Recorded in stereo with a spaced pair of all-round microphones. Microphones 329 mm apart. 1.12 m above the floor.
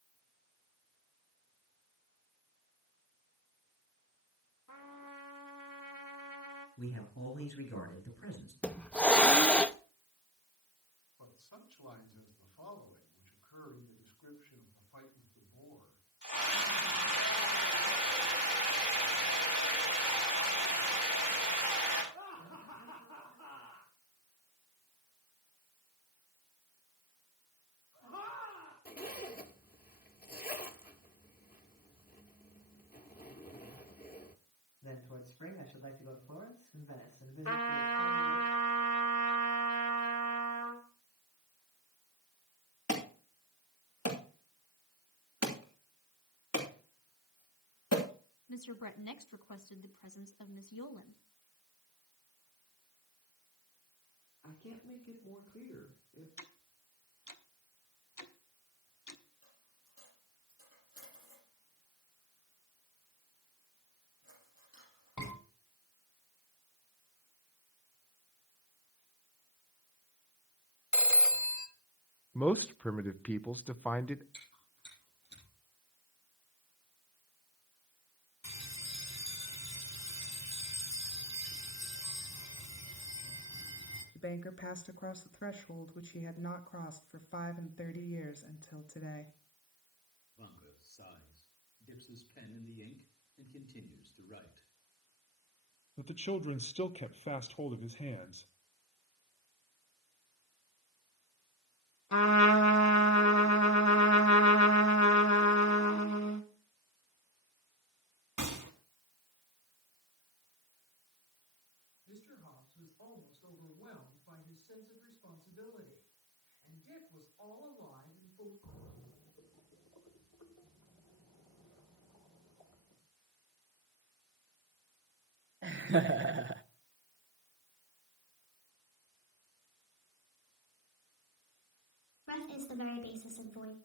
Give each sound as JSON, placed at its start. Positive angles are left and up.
{"t": 4.7, "sound": "a trumpet", "side_deg": 70, "distance_m": 1.7}
{"t": 6.8, "sound": "a man speaking", "side_deg": 50, "distance_m": 6.0}
{"t": 8.6, "sound": "a hiss", "side_deg": 5, "distance_m": 0.6}
{"t": 11.2, "sound": "a man speaking", "side_deg": 85, "distance_m": 4.5}
{"t": 16.2, "sound": "a scream", "side_deg": 75, "distance_m": 8.0}
{"t": 22.1, "sound": "laughter", "side_deg": 65, "distance_m": 2.5}
{"t": 28.9, "sound": "a zipper", "side_deg": 25, "distance_m": 1.2}
{"t": 34.8, "sound": "a man speaking", "side_deg": 60, "distance_m": 6.0}
{"t": 37.5, "sound": "a trumpet", "side_deg": 50, "distance_m": 2.5}
{"t": 42.9, "sound": "an alarm", "side_deg": 50, "distance_m": 3.0}
{"t": 48.5, "sound": "a woman speaking", "side_deg": 75, "distance_m": 1.1}
{"t": 54.4, "sound": "a woman speaking", "side_deg": 70, "distance_m": 4.0}
{"t": 56.4, "sound": "ticking", "side_deg": 70, "distance_m": 1.1}
{"t": 59.4, "sound": "a dropped coin", "side_deg": 45, "distance_m": 7.0}
{"t": 65.2, "sound": "a scream", "side_deg": 75, "distance_m": 5.0}
{"t": 70.9, "sound": "a phone ringing", "side_deg": 60, "distance_m": 1.3}
{"t": 72.3, "sound": "a man speaking", "side_deg": 5, "distance_m": 0.6}
{"t": 74.3, "sound": "chewing", "side_deg": 35, "distance_m": 7.5}
{"t": 78.4, "sound": "a bell", "side_deg": 50, "distance_m": 3.0}
{"t": 84.2, "sound": "a woman speaking", "side_deg": 35, "distance_m": 1.0}
{"t": 90.4, "sound": "a man speaking", "side_deg": 25, "distance_m": 3.0}
{"t": 96.0, "sound": "a man speaking", "side_deg": 20, "distance_m": 0.9}
{"t": 102.1, "sound": "a trumpet", "side_deg": 55, "distance_m": 1.5}
{"t": 108.4, "sound": "a gunshot", "side_deg": -65, "distance_m": 1.5}
{"t": 112.1, "sound": "a woman speaking", "side_deg": 65, "distance_m": 7.5}
{"t": 118.6, "sound": "a splash", "side_deg": 80, "distance_m": 2.5}
{"t": 125.6, "sound": "laughter", "side_deg": -35, "distance_m": 0.6}
{"t": 132.3, "sound": "a woman speaking", "side_deg": 50, "distance_m": 3.0}